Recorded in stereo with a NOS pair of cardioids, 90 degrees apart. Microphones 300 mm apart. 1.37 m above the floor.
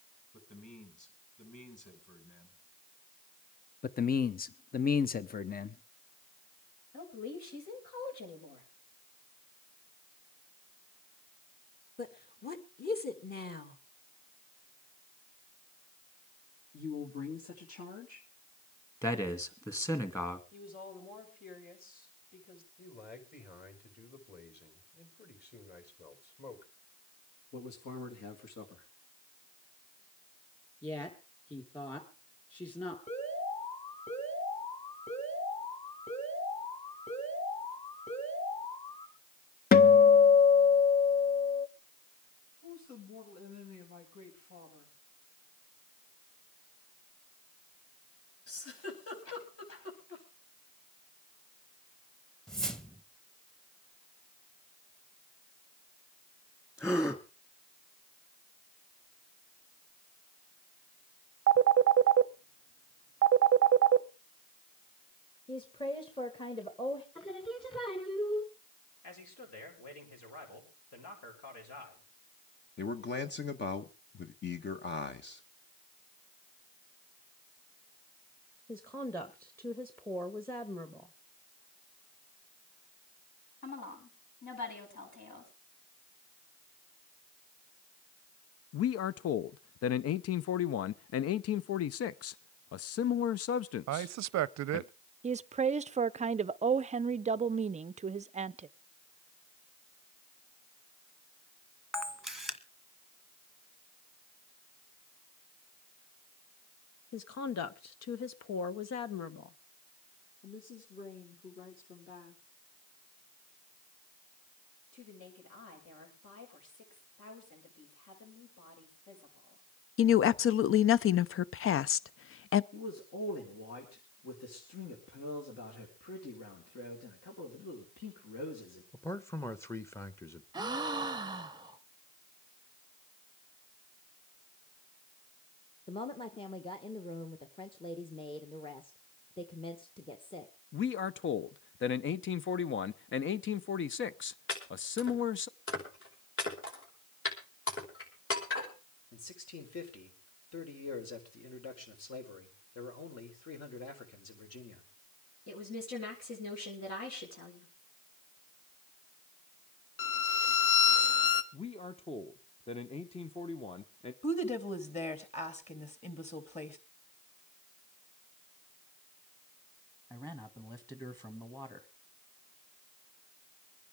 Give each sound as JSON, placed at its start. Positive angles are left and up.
{"t": 0.3, "sound": "a man speaking", "azimuth_deg": 25, "distance_m": 5.5}
{"t": 3.8, "sound": "a man speaking", "azimuth_deg": 30, "distance_m": 0.8}
{"t": 6.9, "sound": "a woman speaking", "azimuth_deg": 65, "distance_m": 6.0}
{"t": 12.0, "sound": "a woman speaking", "azimuth_deg": 30, "distance_m": 2.5}
{"t": 16.7, "sound": "a woman speaking", "azimuth_deg": 50, "distance_m": 2.5}
{"t": 19.0, "sound": "a man speaking", "azimuth_deg": 10, "distance_m": 2.5}
{"t": 20.5, "sound": "a woman speaking", "azimuth_deg": 30, "distance_m": 5.0}
{"t": 22.8, "sound": "a man speaking", "azimuth_deg": 35, "distance_m": 5.0}
{"t": 27.5, "sound": "a man speaking", "azimuth_deg": 65, "distance_m": 2.5}
{"t": 30.8, "sound": "a woman speaking", "azimuth_deg": 15, "distance_m": 4.5}
{"t": 33.1, "sound": "an alarm", "azimuth_deg": 25, "distance_m": 6.0}
{"t": 39.7, "sound": "a guitar", "azimuth_deg": 35, "distance_m": 0.7}
{"t": 42.6, "sound": "a woman speaking", "azimuth_deg": 65, "distance_m": 6.5}
{"t": 48.5, "sound": "a giggle", "azimuth_deg": 50, "distance_m": 5.0}
{"t": 52.5, "sound": "a whoosh", "azimuth_deg": 0, "distance_m": 1.2}
{"t": 56.8, "sound": "a gasp", "azimuth_deg": 10, "distance_m": 2.5}
{"t": 61.5, "sound": "a phone ringing", "azimuth_deg": -55, "distance_m": 0.6}
{"t": 65.5, "sound": "a woman speaking", "azimuth_deg": 15, "distance_m": 1.7}
{"t": 67.2, "sound": "singing", "azimuth_deg": 15, "distance_m": 3.5}
{"t": 69.0, "sound": "a man speaking", "azimuth_deg": 70, "distance_m": 7.5}
{"t": 72.8, "sound": "a man speaking", "azimuth_deg": 35, "distance_m": 1.2}
{"t": 78.7, "sound": "a woman speaking", "azimuth_deg": 10, "distance_m": 1.2}
{"t": 83.6, "sound": "a woman speaking", "azimuth_deg": 70, "distance_m": 8.5}
{"t": 88.7, "sound": "a man speaking", "azimuth_deg": 55, "distance_m": 0.5}
{"t": 93.9, "sound": "a man speaking", "azimuth_deg": -65, "distance_m": 0.6}
{"t": 95.2, "sound": "a woman speaking", "azimuth_deg": -25, "distance_m": 0.5}
{"t": 101.9, "sound": "a camera shutter", "azimuth_deg": 0, "distance_m": 1.5}
{"t": 107.1, "sound": "a woman speaking", "azimuth_deg": 60, "distance_m": 1.2}
{"t": 110.4, "sound": "a woman speaking", "azimuth_deg": 40, "distance_m": 3.0}
{"t": 114.9, "sound": "a woman speaking", "azimuth_deg": 60, "distance_m": 7.0}
{"t": 120.0, "sound": "a woman speaking", "azimuth_deg": 45, "distance_m": 0.6}
{"t": 122.7, "sound": "a man speaking", "azimuth_deg": 60, "distance_m": 4.5}
{"t": 128.9, "sound": "a man speaking", "azimuth_deg": 10, "distance_m": 1.1}
{"t": 130.5, "sound": "a gasp", "azimuth_deg": -15, "distance_m": 0.8}
{"t": 135.9, "sound": "a woman speaking", "azimuth_deg": 15, "distance_m": 1.2}
{"t": 140.7, "sound": "a man speaking", "azimuth_deg": 40, "distance_m": 0.7}
{"t": 144.5, "sound": "chopping", "azimuth_deg": 45, "distance_m": 5.0}
{"t": 149.1, "sound": "a man speaking", "azimuth_deg": 55, "distance_m": 4.0}
{"t": 155.5, "sound": "a woman speaking", "azimuth_deg": 60, "distance_m": 4.0}
{"t": 160.0, "sound": "a violin", "azimuth_deg": 50, "distance_m": 1.3}
{"t": 161.5, "sound": "a man speaking", "azimuth_deg": 20, "distance_m": 0.9}
{"t": 164.2, "sound": "a woman speaking", "azimuth_deg": 25, "distance_m": 3.0}
{"t": 170.1, "sound": "a man speaking", "azimuth_deg": 10, "distance_m": 1.9}